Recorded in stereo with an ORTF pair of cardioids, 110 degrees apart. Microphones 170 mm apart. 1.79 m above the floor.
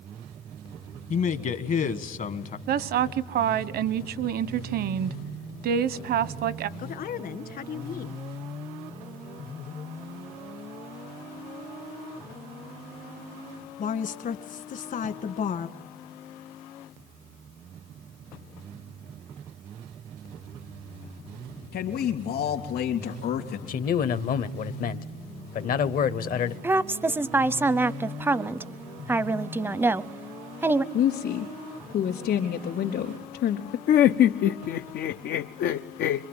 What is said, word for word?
He may get his sometime. Thus occupied and mutually entertained, days passed like... Go to Ireland? How do you mean? Marius thrusts aside the barb. Can we vol plane to Earth? And she knew in a moment what it meant, but not a word was uttered. Perhaps this is by some act of Parliament. I really do not know. Anyway... Lucy, who was standing at the window, turned quickly.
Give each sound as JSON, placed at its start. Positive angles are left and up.
{"t": 1.1, "sound": "a man speaking", "azimuth_deg": 50, "distance_m": 1.5}
{"t": 2.7, "sound": "a woman speaking", "azimuth_deg": -65, "distance_m": 1.1}
{"t": 6.8, "sound": "a woman speaking", "azimuth_deg": 55, "distance_m": 1.9}
{"t": 13.8, "sound": "a woman speaking", "azimuth_deg": 50, "distance_m": 1.6}
{"t": 21.7, "sound": "a man speaking", "azimuth_deg": 65, "distance_m": 3.0}
{"t": 23.7, "sound": "a man speaking", "azimuth_deg": 55, "distance_m": 1.1}
{"t": 26.6, "sound": "a woman speaking", "azimuth_deg": -15, "distance_m": 0.7}
{"t": 30.9, "sound": "a woman speaking", "azimuth_deg": 65, "distance_m": 3.5}
{"t": 33.9, "sound": "laughter", "azimuth_deg": 65, "distance_m": 0.7}